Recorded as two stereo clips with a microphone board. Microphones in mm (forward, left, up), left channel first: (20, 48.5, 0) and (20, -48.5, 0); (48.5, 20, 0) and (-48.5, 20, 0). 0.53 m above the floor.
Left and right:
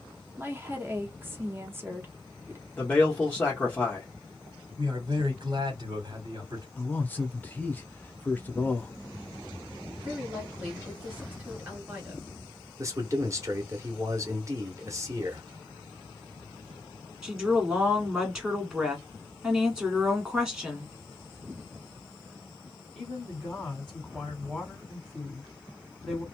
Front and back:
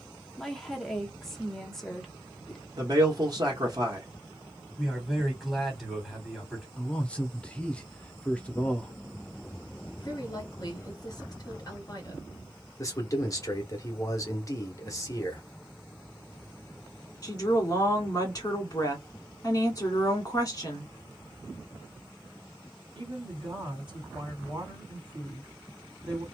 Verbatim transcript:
My head aches, he answered. The baleful sacrifice. We are very glad to have had the opportunity. I want something to eat, first of all. Very likely it's the six-toed albino. This would demonstrate that he was indeed a seer. She drew a long mud turtle breath and answered her own question. Even the gods required water and food. They were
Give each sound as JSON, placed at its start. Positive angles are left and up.
{"t": 0.4, "sound": "a woman speaking", "azimuth_deg": -80, "distance_m": 0.8}
{"t": 2.8, "sound": "a man speaking", "azimuth_deg": 160, "distance_m": 1.0}
{"t": 4.8, "sound": "a man speaking", "azimuth_deg": -90, "distance_m": 1.9}
{"t": 6.8, "sound": "a man speaking", "azimuth_deg": 60, "distance_m": 0.6}
{"t": 10.0, "sound": "a woman speaking", "azimuth_deg": -20, "distance_m": 1.6}
{"t": 12.8, "sound": "a man speaking", "azimuth_deg": -45, "distance_m": 1.0}
{"t": 17.2, "sound": "a woman speaking", "azimuth_deg": -15, "distance_m": 1.4}
{"t": 22.9, "sound": "a woman speaking", "azimuth_deg": 175, "distance_m": 2.0}